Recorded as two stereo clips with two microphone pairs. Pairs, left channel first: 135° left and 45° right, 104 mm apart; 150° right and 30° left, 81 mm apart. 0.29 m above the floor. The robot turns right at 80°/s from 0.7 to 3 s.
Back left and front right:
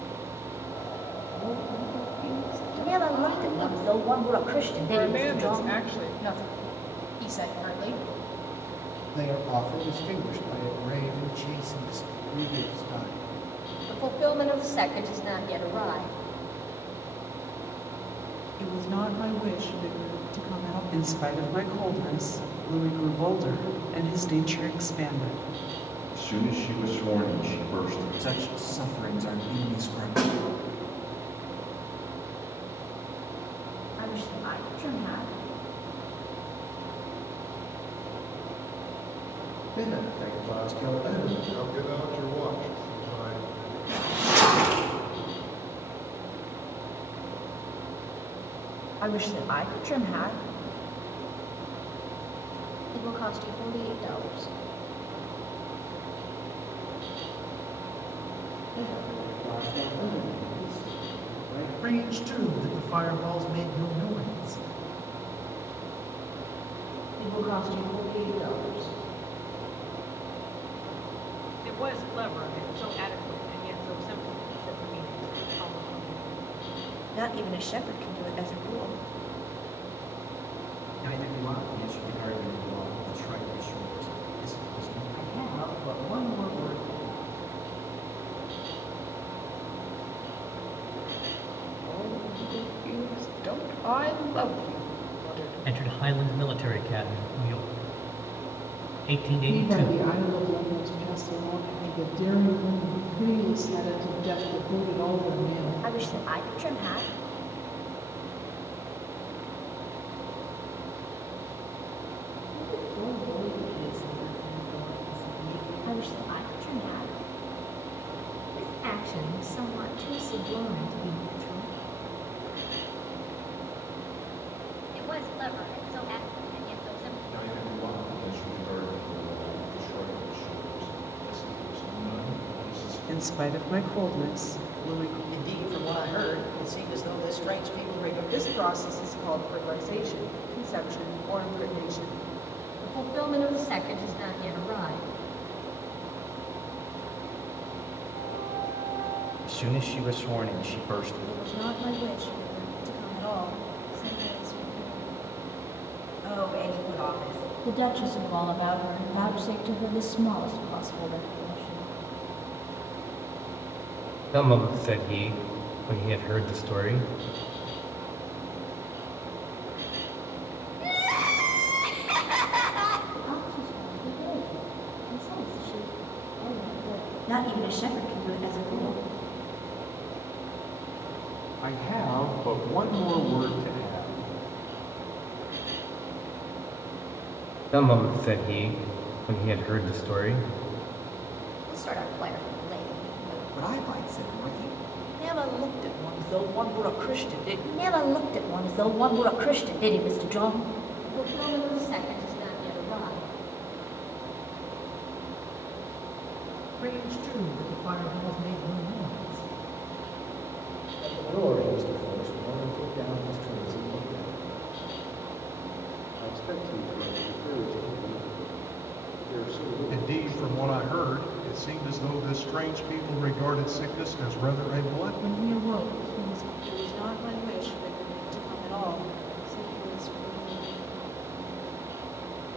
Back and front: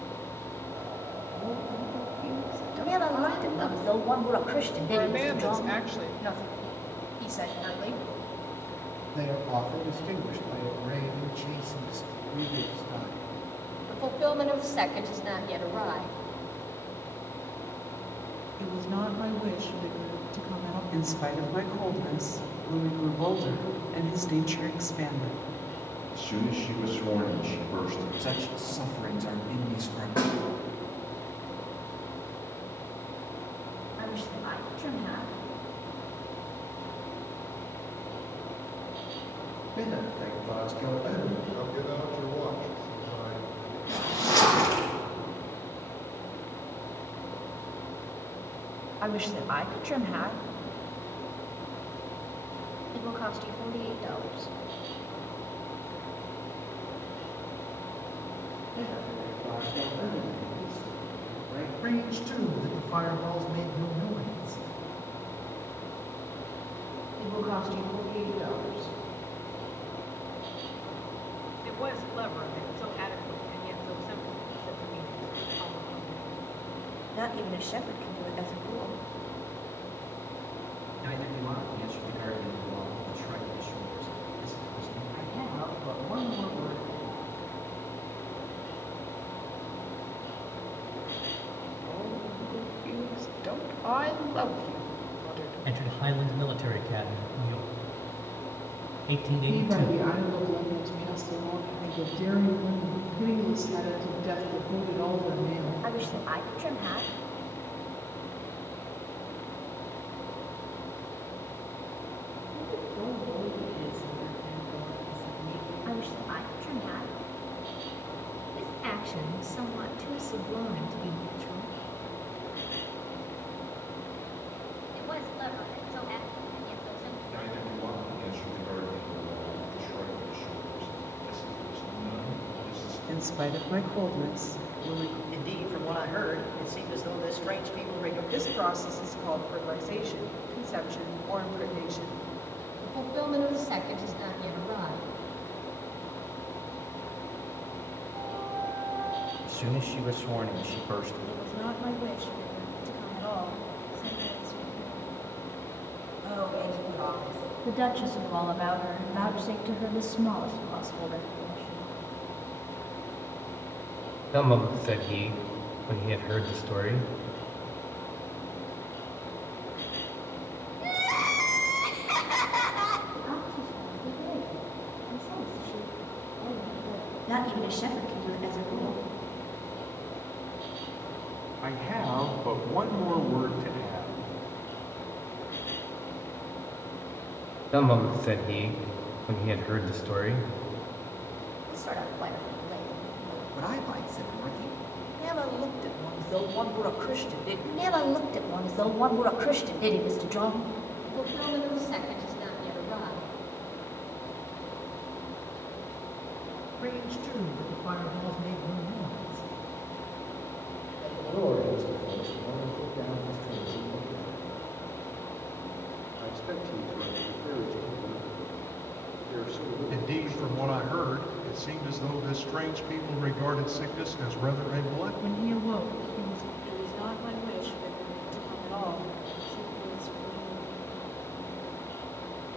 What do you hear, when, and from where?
1.3 s a woman speaking: 5° right, 4 m; by 3.7 s 130° left, 4 m
2.7 s a woman speaking: 125° right, 1.4 m; by 5.8 s 105° right, 1.4 m
4.9 s a woman speaking: 110° left, 0.9 m
6.2 s a woman speaking: 175° left, 2 m
9.1 s a man speaking: 90° left, 1.7 m
13.9 s a woman speaking: 100° left, 1.5 m
18.6 s a woman speaking: 75° left, 1.9 m
20.9 s a woman speaking: 145° right, 1.3 m
26.1 s a man speaking: 165° right, 4.5 m
28.2 s a man speaking: 170° right, 3.5 m
30.2 s a snare drum: 135° right, 5 m
34.0 s a woman speaking: 165° right, 4 m
39.8 s a man speaking: 175° right, 5 m
41.5 s a man speaking: 150° right, 4 m
43.9 s a zipper: 120° right, 5.5 m
49.0 s a woman speaking: 105° left, 1.2 m
52.9 s a woman speaking: 140° left, 1.4 m
58.8 s a man speaking: 135° left, 4.5 m
61.8 s a man speaking: 135° right, 3.5 m
67.2 s a woman speaking: 110° left, 2 m
71.7 s a woman speaking: 135° right, 1.4 m
77.2 s a woman speaking: 155° right, 1.0 m
81.0 s a man speaking: 95° left, 4 m
85.1 s a man speaking: 140° left, 3 m
91.8 s a woman speaking: 150° left, 1.1 m
95.7 s a man speaking: 60° left, 1.7 m
99.5 s a woman speaking: 135° left, 3 m
105.8 s a woman speaking: 65° left, 1.6 m
112.5 s a woman speaking: 160° left, 5 m
115.8 s a woman speaking: 150° left, 3 m
118.5 s a woman speaking: 75° right, 1.4 m
125.0 s a woman speaking: 145° right, 1.9 m
127.3 s a man speaking: 120° left, 5.5 m
133.1 s a woman speaking: 55° left, 1.0 m
135.3 s a man speaking: 150° left, 1.8 m
138.3 s a woman speaking: 130° left, 1.6 m
142.8 s a woman speaking: 65° left, 2.5 m
148.1 s a flute: 100° left, 3.5 m
149.4 s a man speaking: 60° left, 1.4 m
151.3 s a woman speaking: 175° left, 1.3 m
156.2 s a woman speaking: 70° left, 3 m
157.7 s a woman speaking: 140° left, 2.5 m
164.3 s a man speaking: 120° right, 1.2 m
170.8 s crying: 125° right, 1.4 m
173.1 s a woman speaking: 160° left, 5 m
177.3 s a woman speaking: 160° right, 3.5 m
181.6 s a man speaking: 110° left, 2 m
187.7 s a man speaking: 165° left, 0.9 m
191.7 s a woman speaking: 55° left, 1.4 m
193.6 s a man speaking: 175° right, 2.0 m
195.1 s a woman speaking: 125° right, 1.2 m
197.7 s a woman speaking: 165° right, 1.2 m
201.0 s a woman speaking: 165° right, 2.5 m
206.8 s a man speaking: 100° right, 1.7 m
211.0 s a man speaking: 135° right, 5.5 m
216.2 s a man speaking: 115° left, 3.5 m
219.9 s a man speaking: 95° left, 1.4 m
225.2 s a woman speaking: 85° right, 1.1 m
226.7 s a woman speaking: 155° right, 1.3 m